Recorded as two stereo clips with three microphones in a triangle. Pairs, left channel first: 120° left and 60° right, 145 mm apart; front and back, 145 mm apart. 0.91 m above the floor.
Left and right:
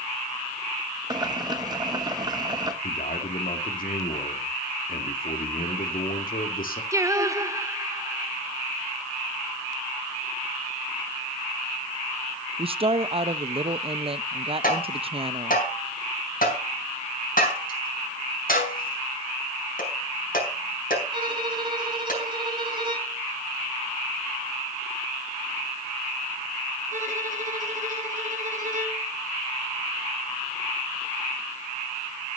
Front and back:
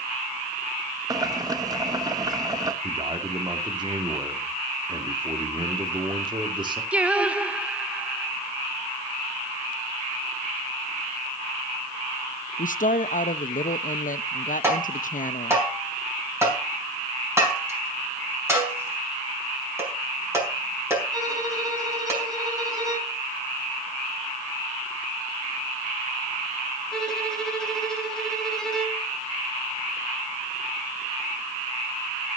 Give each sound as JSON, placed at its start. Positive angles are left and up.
{"t": 1.1, "sound": "boiling", "azimuth_deg": -115, "distance_m": 1.0}
{"t": 2.8, "sound": "a man speaking", "azimuth_deg": 125, "distance_m": 2.0}
{"t": 6.9, "sound": "singing", "azimuth_deg": -105, "distance_m": 0.6}
{"t": 12.6, "sound": "a woman speaking", "azimuth_deg": -10, "distance_m": 0.5}
{"t": 14.6, "sound": "tapping", "azimuth_deg": 110, "distance_m": 4.5}
{"t": 21.1, "sound": "a violin", "azimuth_deg": -115, "distance_m": 8.0}
{"t": 26.9, "sound": "a violin", "azimuth_deg": -85, "distance_m": 3.0}